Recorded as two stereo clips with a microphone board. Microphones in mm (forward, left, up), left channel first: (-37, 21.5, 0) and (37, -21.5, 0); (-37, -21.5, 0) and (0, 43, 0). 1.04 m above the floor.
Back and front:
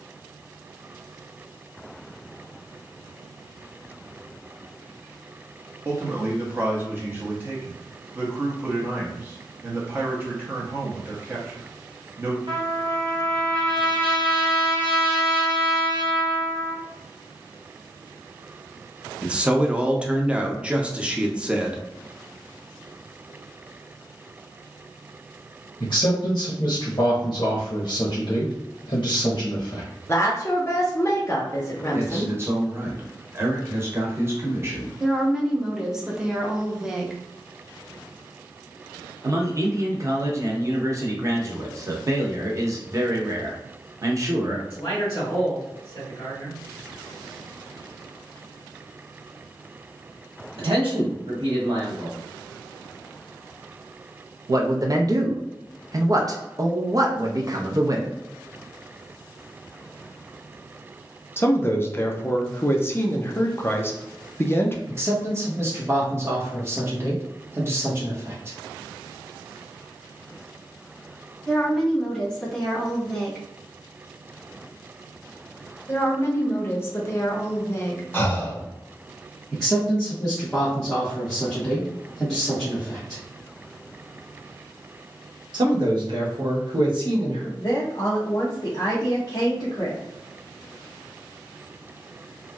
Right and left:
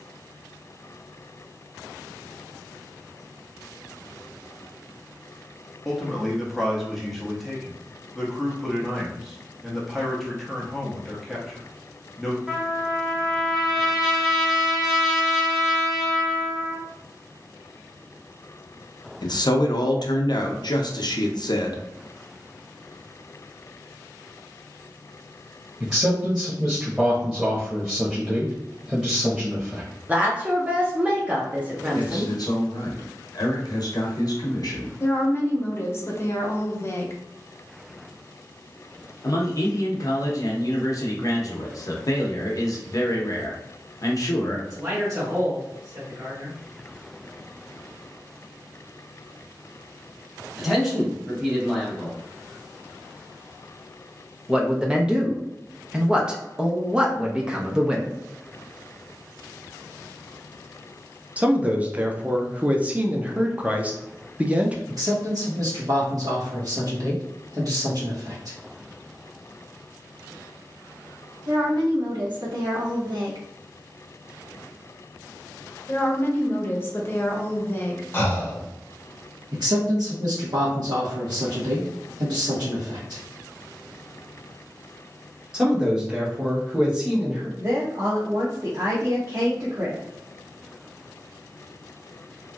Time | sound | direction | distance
5.8 | a man speaking | 30° right | 0.8 m
12.5 | a trumpet | 15° right | 1.6 m
19.2 | a man speaking | 105° right | 0.5 m
25.8 | a man speaking | 140° left | 0.9 m
30.1 | a woman speaking | 120° left | 0.5 m
31.9 | a man speaking | 90° right | 0.8 m
35.0 | a woman speaking | 105° right | 0.7 m
39.2 | a man speaking | 80° right | 0.7 m
44.7 | a man speaking | 105° left | 1.5 m
50.6 | a man speaking | 25° right | 1.4 m
54.5 | a man speaking | 15° right | 0.6 m
61.4 | a man speaking | 115° left | 0.5 m
64.9 | a man speaking | 30° left | 1.2 m
71.5 | a woman speaking | 65° left | 1.1 m
75.9 | a woman speaking | 165° right | 0.7 m
78.1 | breathing | 160° right | 0.7 m
79.5 | a man speaking | 70° left | 1.2 m
85.5 | a man speaking | 15° right | 1.1 m
87.6 | a woman speaking | 105° left | 0.8 m